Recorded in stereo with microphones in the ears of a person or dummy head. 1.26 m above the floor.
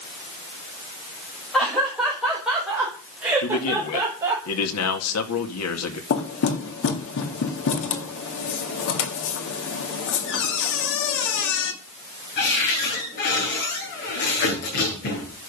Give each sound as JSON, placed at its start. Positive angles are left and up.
{"t": 1.5, "sound": "laughter", "side_deg": 0, "distance_m": 6.0}
{"t": 3.4, "sound": "a man speaking", "side_deg": 80, "distance_m": 2.0}
{"t": 6.1, "sound": "knocking", "side_deg": 65, "distance_m": 2.0}
{"t": 12.4, "sound": "a cupboard door", "side_deg": 50, "distance_m": 9.5}